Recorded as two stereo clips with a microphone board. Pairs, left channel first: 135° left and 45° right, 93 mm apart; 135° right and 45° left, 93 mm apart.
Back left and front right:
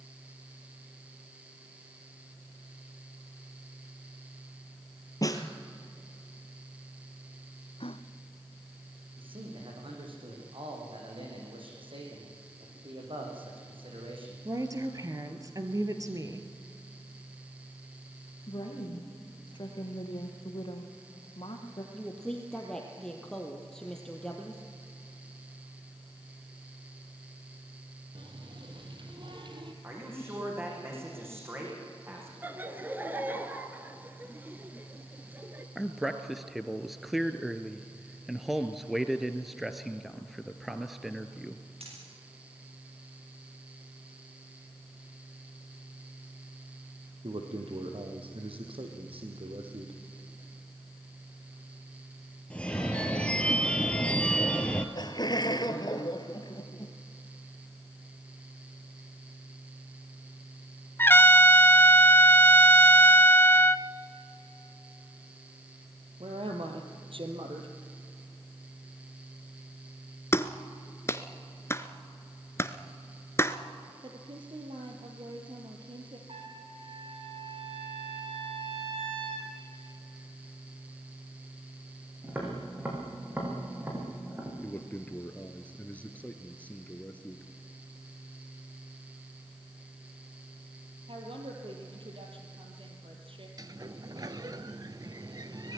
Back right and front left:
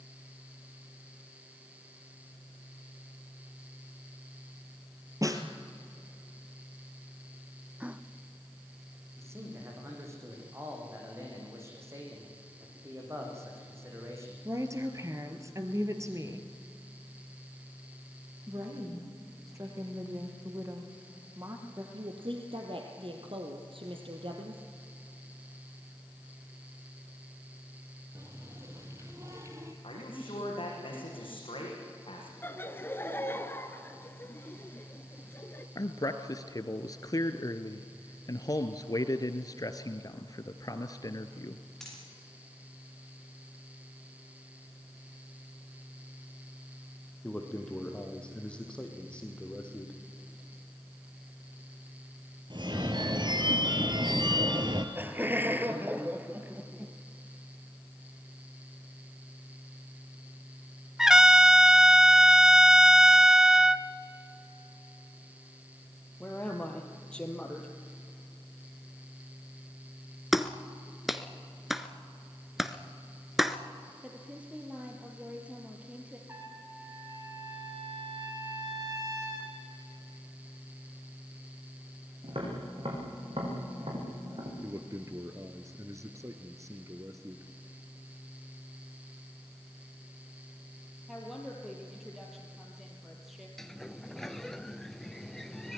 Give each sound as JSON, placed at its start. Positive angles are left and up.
{"t": 5.2, "sound": "a snare drum", "azimuth_deg": 90, "distance_m": 2.0}
{"t": 7.8, "sound": "a gasp", "azimuth_deg": 120, "distance_m": 1.1}
{"t": 9.2, "sound": "a man speaking", "azimuth_deg": -15, "distance_m": 6.5}
{"t": 14.4, "sound": "a woman speaking", "azimuth_deg": 0, "distance_m": 2.5}
{"t": 18.5, "sound": "a woman speaking", "azimuth_deg": 95, "distance_m": 6.0}
{"t": 21.9, "sound": "a woman speaking", "azimuth_deg": 50, "distance_m": 2.5}
{"t": 28.1, "sound": "a running tap", "azimuth_deg": -15, "distance_m": 2.5}
{"t": 29.8, "sound": "a man speaking", "azimuth_deg": -110, "distance_m": 8.0}
{"t": 32.4, "sound": "laughter", "azimuth_deg": -95, "distance_m": 1.5}
{"t": 35.8, "sound": "a man speaking", "azimuth_deg": -135, "distance_m": 1.3}
{"t": 41.8, "sound": "a dropped coin", "azimuth_deg": -50, "distance_m": 9.0}
{"t": 47.2, "sound": "a man speaking", "azimuth_deg": -55, "distance_m": 3.0}
{"t": 52.5, "sound": "a phone ringing", "azimuth_deg": 60, "distance_m": 1.7}
{"t": 55.0, "sound": "laughter", "azimuth_deg": 110, "distance_m": 1.7}
{"t": 61.0, "sound": "a trumpet", "azimuth_deg": 120, "distance_m": 0.7}
{"t": 66.2, "sound": "a woman speaking", "azimuth_deg": -55, "distance_m": 3.0}
{"t": 70.3, "sound": "a clap", "azimuth_deg": 130, "distance_m": 1.0}
{"t": 74.0, "sound": "a woman speaking", "azimuth_deg": -30, "distance_m": 3.0}
{"t": 76.3, "sound": "a trumpet", "azimuth_deg": -20, "distance_m": 5.5}
{"t": 82.2, "sound": "tapping", "azimuth_deg": 25, "distance_m": 6.5}
{"t": 84.6, "sound": "a man speaking", "azimuth_deg": 70, "distance_m": 1.4}
{"t": 91.1, "sound": "a woman speaking", "azimuth_deg": -45, "distance_m": 3.0}
{"t": 93.6, "sound": "a sliding door", "azimuth_deg": -50, "distance_m": 0.7}